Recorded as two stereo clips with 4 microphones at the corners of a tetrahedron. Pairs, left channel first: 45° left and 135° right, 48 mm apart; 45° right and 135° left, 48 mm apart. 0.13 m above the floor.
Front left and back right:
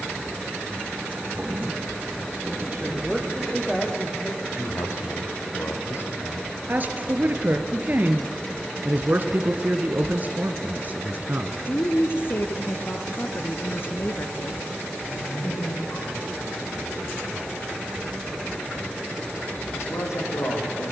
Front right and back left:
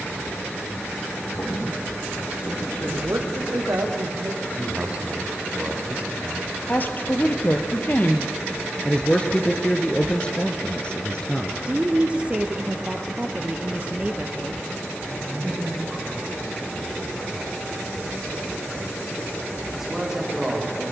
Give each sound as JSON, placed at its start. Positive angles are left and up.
{"t": 1.4, "sound": "a squeak", "azimuth_deg": -65, "distance_m": 10.0}
{"t": 2.8, "sound": "a woman speaking", "azimuth_deg": 135, "distance_m": 4.5}
{"t": 4.4, "sound": "a man speaking", "azimuth_deg": 75, "distance_m": 5.0}
{"t": 6.7, "sound": "a woman speaking", "azimuth_deg": -90, "distance_m": 2.5}
{"t": 8.8, "sound": "a man speaking", "azimuth_deg": -100, "distance_m": 1.6}
{"t": 11.7, "sound": "a woman speaking", "azimuth_deg": 75, "distance_m": 1.9}
{"t": 15.1, "sound": "a man speaking", "azimuth_deg": 40, "distance_m": 9.0}
{"t": 19.7, "sound": "a man speaking", "azimuth_deg": 55, "distance_m": 7.0}